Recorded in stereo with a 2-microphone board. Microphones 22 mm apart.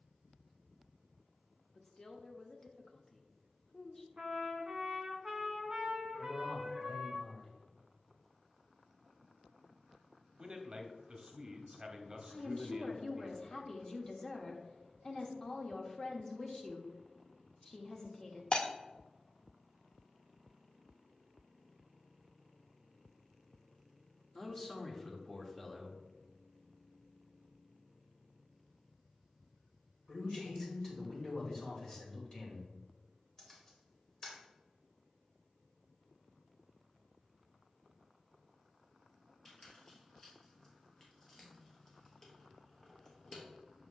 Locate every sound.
1.8 s a woman speaking: 30° left (ahead or behind), 0.8 m
4.2 s a trumpet: 35° right (ahead or behind), 1.8 m
6.2 s a man speaking: 60° left (ahead or behind), 1.9 m
10.4 s a man speaking: 40° right (ahead or behind), 0.9 m
12.3 s a woman speaking: 30° left (ahead or behind), 1.0 m
18.5 s breaking glass: 50° left (ahead or behind), 0.6 m
24.4 s a man speaking: 15° left (ahead or behind), 1.1 m
30.1 s a man speaking: 20° left (ahead or behind), 2 m
33.4 s a camera shutter: 20° left (ahead or behind), 1.8 m
39.5 s a squeak: 15° left (ahead or behind), 1.7 m